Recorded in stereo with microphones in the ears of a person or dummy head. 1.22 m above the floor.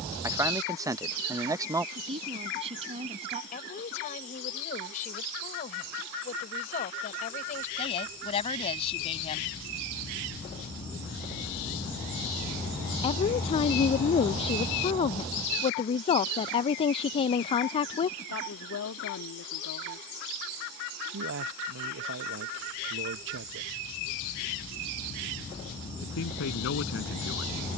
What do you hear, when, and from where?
0.2 s a man speaking: 15° right (ahead or behind)
1.9 s a woman speaking: 35° right (ahead or behind)
3.5 s a woman speaking: 40° left (ahead or behind)
7.8 s a woman speaking: 30° left (ahead or behind)
13.0 s a woman speaking: 35° left (ahead or behind)
18.3 s a woman speaking: 85° left
21.1 s a man speaking: 70° right (ahead or behind)
26.0 s a man speaking: 75° left (ahead or behind)